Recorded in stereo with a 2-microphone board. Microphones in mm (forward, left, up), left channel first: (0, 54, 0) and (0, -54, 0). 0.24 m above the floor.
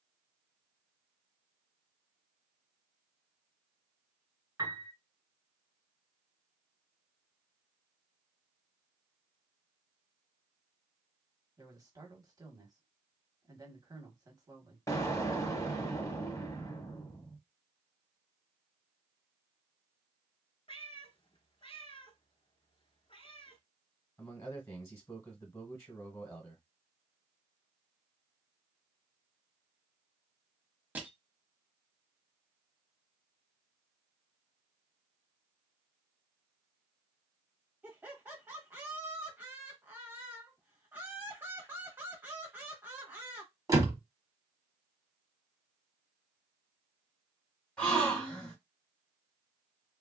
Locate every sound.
4.6 s a piano: 35° right (ahead or behind), 2 m
11.6 s a man speaking: 35° right (ahead or behind), 1.3 m
14.9 s an explosion: 30° left (ahead or behind), 0.8 m
20.7 s a cat meowing: 50° left (ahead or behind), 0.6 m
24.2 s a man speaking: 25° left (ahead or behind), 1.4 m
30.9 s crushing: 15° right (ahead or behind), 1.2 m
37.8 s laughter: 20° right (ahead or behind), 1.1 m
43.7 s a door slam: 30° right (ahead or behind), 1.1 m
47.8 s a gasp: 10° left (ahead or behind), 1.8 m